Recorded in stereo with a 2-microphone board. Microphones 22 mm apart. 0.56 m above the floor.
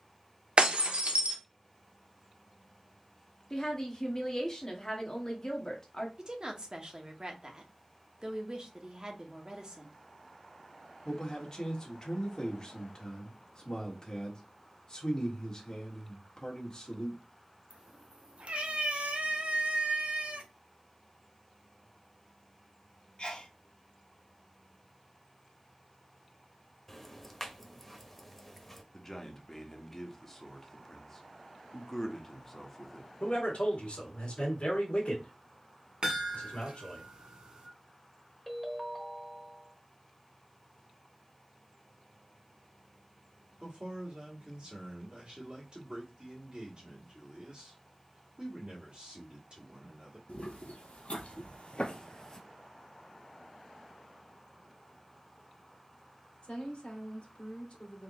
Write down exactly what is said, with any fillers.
We had the humiliation of having only Gilbert. Our he did not specially regret that, though he wished that he had been more reticent. Hope I have a chance to return the favor sometime, smiled Tad, swinging his hand in a parting salute. The giant bade him give the sword to the prince, who girded himself with it. Whoever told you so has been very wicked, Missus Mountjoy. So far as I'm concerned, I should like to break the engagement, Julius. We were never suited to one another. Sudden silence broods over the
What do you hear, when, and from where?
0.6 s breaking glass: 55° right (ahead or behind), 0.8 m
3.5 s a woman speaking: 25° left (ahead or behind), 0.8 m
6.2 s a woman speaking: 35° right (ahead or behind), 0.9 m
11.1 s a man speaking: 35° left (ahead or behind), 1.5 m
17.7 s a cat meowing: 75° right (ahead or behind), 0.8 m
23.2 s a sneeze: 45° left (ahead or behind), 1.0 m
26.9 s ticking: 5° left (ahead or behind), 0.6 m
28.9 s a man speaking: 10° left (ahead or behind), 1.0 m
33.2 s a man speaking: 55° left (ahead or behind), 1.5 m
36.0 s a chime: 35° right (ahead or behind), 1.4 m
38.5 s a ringtone: centre (ahead or behind), 0.8 m
43.6 s a man speaking: 45° right (ahead or behind), 1.7 m
50.3 s footsteps: 65° left (ahead or behind), 1.7 m; by 52.4 s 25° left (ahead or behind), 0.8 m
56.4 s a woman speaking: 60° left (ahead or behind), 2 m